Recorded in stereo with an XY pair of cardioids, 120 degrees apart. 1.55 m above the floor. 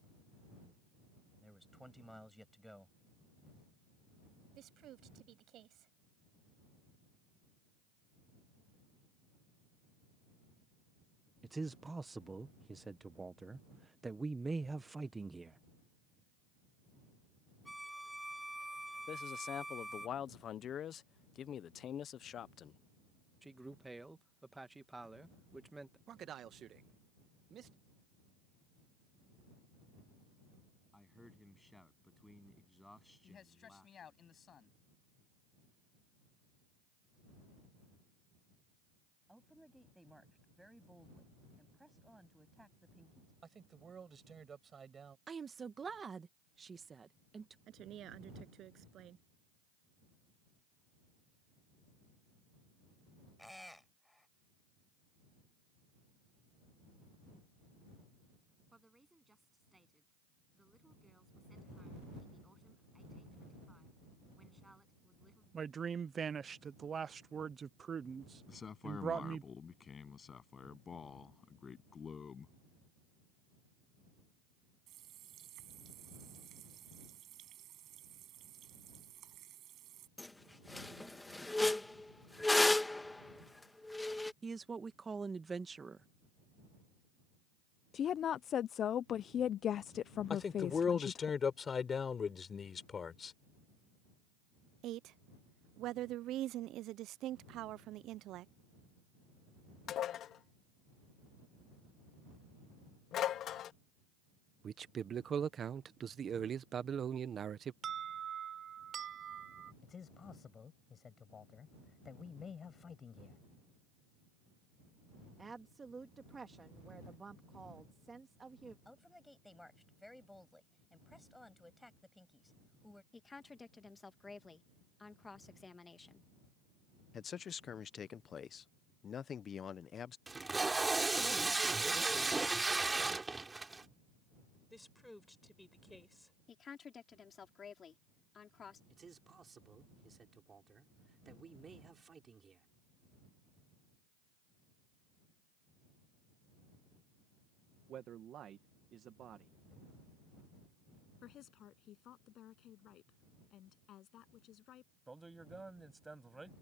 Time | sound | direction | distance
1.4 | a man speaking | straight ahead | ?
4.5 | a woman speaking | 65° right | ?
11.4 | a man speaking | 20° right | ?
17.6 | a violin | 5° right | ?
19.1 | a man speaking | 55° left | ?
23.4 | a man speaking | 10° right | ?
26.1 | a man speaking | 55° right | ?
30.9 | a man speaking | 10° left | ?
33.2 | a man speaking | 45° left | ?
39.3 | a woman speaking | 5° right | ?
43.4 | a man speaking | 35° right | ?
45.3 | a woman speaking | 30° right | ?
47.7 | a woman speaking | 60° right | ?
53.4 | a squeak | 5° left | ?
58.7 | a woman speaking | 10° right | ?
65.5 | a man speaking | 35° right | ?
68.5 | a man speaking | 35° left | ?
74.9 | a running tap | 65° right | ?
80.2 | a squeak | 10° left | ?
84.4 | a woman speaking | 25° right | ?
87.9 | a woman speaking | 50° left | ?
90.3 | a man speaking | 35° left | ?
94.8 | a woman speaking | 70° right | ?
99.9 | dishes clattering | 65° left | ?
104.6 | a man speaking | 40° right | ?
107.8 | an alarm | 50° right | ?
109.8 | a man speaking | 35° left | ?
115.4 | a woman speaking | 25° right | ?
118.8 | a woman speaking | 10° left | ?
123.1 | a woman speaking | 20° left | ?
127.1 | a man speaking | 45° left | ?
130.3 | tape being pulled | 15° right | ?
134.7 | a woman speaking | 10° left | ?
136.5 | a woman speaking | 40° left | ?
138.9 | a man speaking | 30° right | ?
147.9 | a man speaking | 55° right | ?
151.2 | a woman speaking | 65° left | ?
155.1 | a man speaking | 15° right | ?